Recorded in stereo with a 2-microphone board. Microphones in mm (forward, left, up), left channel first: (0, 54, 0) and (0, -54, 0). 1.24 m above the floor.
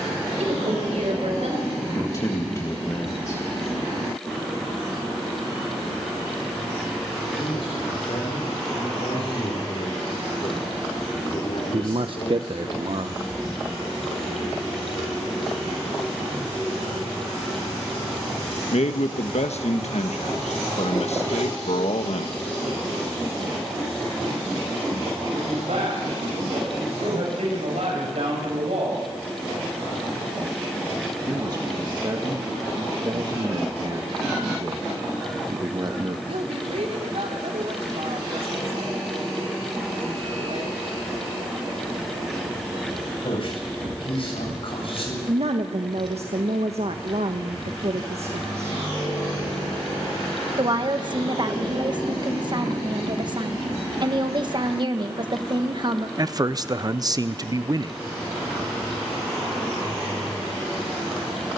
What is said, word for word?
You must get there tomorrow. Made with the best intentions, but a mistake for all ends. We have taken the ladders down to the wall. It must be seven thousand men here. Big rat move. None of them noticed the Noah's Ark lying at the foot of the steps. The wild scene about me lay sleeping silently under the sun, and the only sound near me was the thin hum of... At first, the Huns seemed to be winning.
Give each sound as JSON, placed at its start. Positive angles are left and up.
{"t": 0.4, "sound": "a woman speaking", "side_deg": -80, "distance_m": 5.0}
{"t": 1.8, "sound": "a man speaking", "side_deg": 30, "distance_m": 2.0}
{"t": 7.4, "sound": "a man speaking", "side_deg": 60, "distance_m": 4.0}
{"t": 11.7, "sound": "a man speaking", "side_deg": -55, "distance_m": 0.7}
{"t": 18.7, "sound": "a man speaking", "side_deg": 85, "distance_m": 1.0}
{"t": 25.3, "sound": "a man speaking", "side_deg": -85, "distance_m": 7.0}
{"t": 31.3, "sound": "a man speaking", "side_deg": -40, "distance_m": 1.3}
{"t": 36.3, "sound": "a woman speaking", "side_deg": -75, "distance_m": 4.0}
{"t": 43.2, "sound": "a man speaking", "side_deg": 55, "distance_m": 8.5}
{"t": 45.3, "sound": "a woman speaking", "side_deg": -75, "distance_m": 1.3}
{"t": 50.6, "sound": "a woman speaking", "side_deg": -45, "distance_m": 1.4}
{"t": 56.2, "sound": "a man speaking", "side_deg": -35, "distance_m": 0.7}